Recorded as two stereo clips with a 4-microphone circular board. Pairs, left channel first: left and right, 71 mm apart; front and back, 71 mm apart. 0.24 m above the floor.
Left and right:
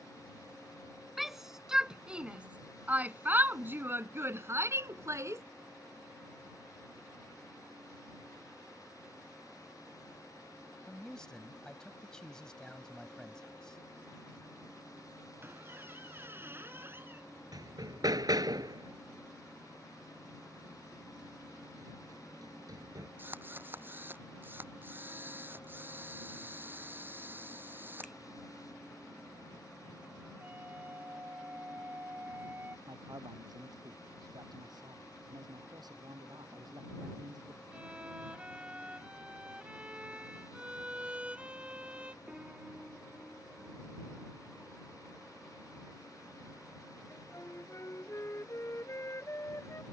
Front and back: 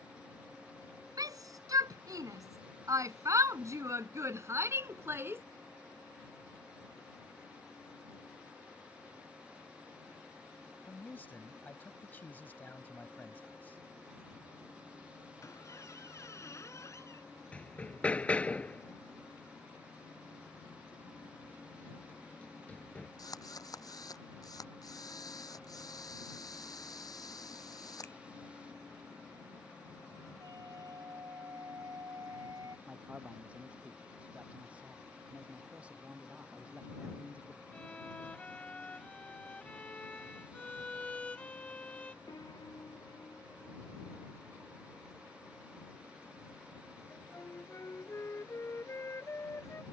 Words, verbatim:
Mister Penis, I found you a good hiding place. From Houston, I took the cheeses down to my friend's house. My carbine was in its boot, strapped to my saddle, and as my horse had wandered off, I was left without means of defense.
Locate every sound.
1.2 s a shout: 175° right; by 5.4 s 130° right
10.9 s a man speaking: 20° left
15.4 s a squeak: 35° right
17.5 s hammering: 70° right
23.2 s a drill: 30° right
28.0 s a finger snap: 5° left
30.4 s a flute: 150° right
32.9 s a man speaking: 110° right
37.7 s a violin: 45° right
42.3 s a piano: 15° right
47.1 s a flute: 45° left